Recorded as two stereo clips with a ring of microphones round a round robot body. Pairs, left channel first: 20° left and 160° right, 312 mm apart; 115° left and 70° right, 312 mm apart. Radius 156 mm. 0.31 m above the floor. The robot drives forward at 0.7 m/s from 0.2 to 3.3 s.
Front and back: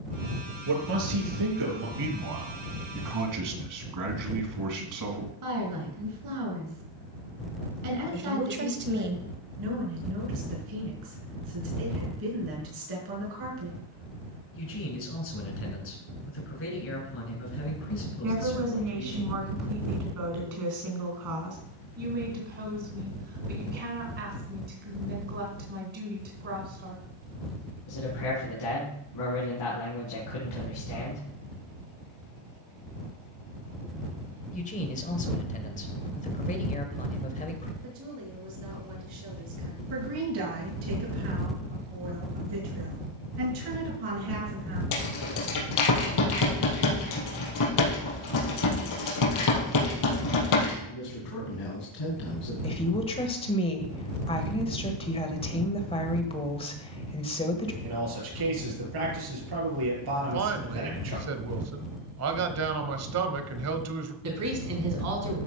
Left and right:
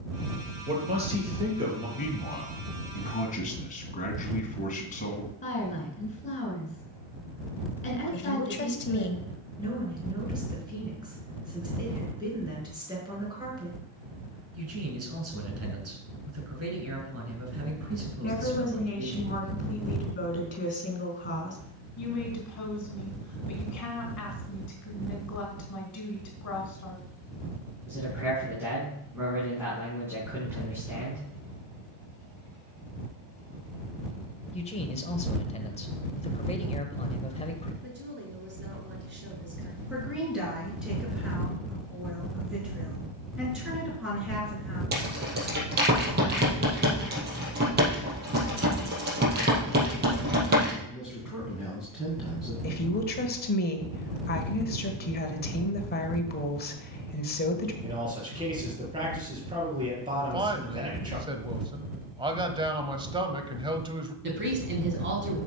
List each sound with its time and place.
0.7 s a man speaking: 135° right, 4 m; by 1.9 s 145° right, 5 m
2.0 s a man speaking: 175° left, 1.5 m
5.4 s a woman speaking: straight behind, 4 m
8.1 s a woman speaking: 160° left, 1.4 m
9.6 s a woman speaking: 145° right, 5 m
14.5 s a man speaking: 25° right, 4.5 m
18.2 s a woman speaking: 175° left, 4 m
22.0 s a woman speaking: 160° left, 2.5 m
27.9 s a man speaking: 15° left, 3.5 m
34.5 s a man speaking: 65° left, 1.3 m
37.8 s a woman speaking: 125° right, 4.5 m
39.9 s a woman speaking: 155° right, 5 m
44.9 s a rattle: 5° right, 4 m
50.9 s a man speaking: 20° left, 2.5 m
52.6 s a woman speaking: 80° left, 1.4 m
57.8 s a man speaking: 145° right, 5 m
60.2 s a man speaking: 140° right, 1.3 m
64.2 s a man speaking: 120° right, 3 m